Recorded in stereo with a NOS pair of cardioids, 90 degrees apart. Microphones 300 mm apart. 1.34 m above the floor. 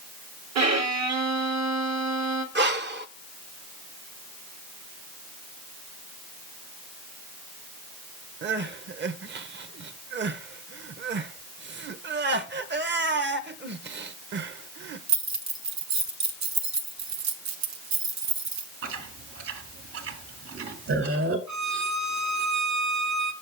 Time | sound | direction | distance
0.6 | a violin | 60° right | 1.5 m
2.5 | breathing | 35° right | 0.8 m
8.4 | crying | 35° right | 1.0 m
15.1 | keys jangling | 60° right | 1.1 m
18.8 | chewing | 45° right | 2.0 m
21.5 | a violin | 65° right | 1.3 m